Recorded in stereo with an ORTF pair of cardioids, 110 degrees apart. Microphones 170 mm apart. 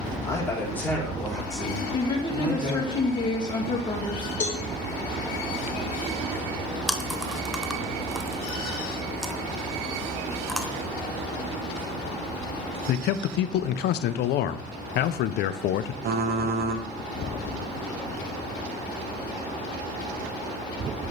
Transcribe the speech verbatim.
I thought it was terrible, actually. He really did his thirteen years under brothers. They kept the people in constant alarm. Alfred, therefore,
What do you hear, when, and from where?
0.2 s a man speaking: 20° left, 2.5 m; by 2.9 s 15° right, 4 m
1.9 s a woman speaking: 25° left, 2.5 m
4.4 s a cowbell: 45° left, 2 m
6.9 s chewing: straight ahead, 0.8 m
12.9 s a man speaking: 70° left, 0.6 m
16.0 s typing on a keyboard: 60° right, 1.0 m